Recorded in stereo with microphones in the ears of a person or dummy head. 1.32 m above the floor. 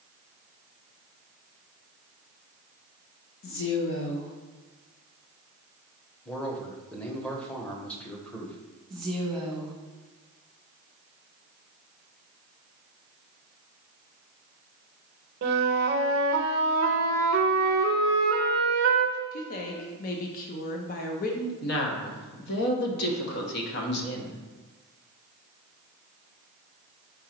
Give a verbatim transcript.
Zero. Moreover, the name of our farm was pure proof. Zero. Do you think may be cured by a written. Now, there the difficulty comes in.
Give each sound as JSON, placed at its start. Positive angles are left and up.
{"t": 3.4, "sound": "a woman speaking", "side_deg": 60, "distance_m": 0.7}
{"t": 6.2, "sound": "a man speaking", "side_deg": 10, "distance_m": 0.8}
{"t": 8.9, "sound": "a woman speaking", "side_deg": 5, "distance_m": 1.2}
{"t": 15.4, "sound": "a flute", "side_deg": -45, "distance_m": 0.5}
{"t": 19.3, "sound": "a woman speaking", "side_deg": 40, "distance_m": 0.5}
{"t": 21.6, "sound": "a woman speaking", "side_deg": 55, "distance_m": 1.1}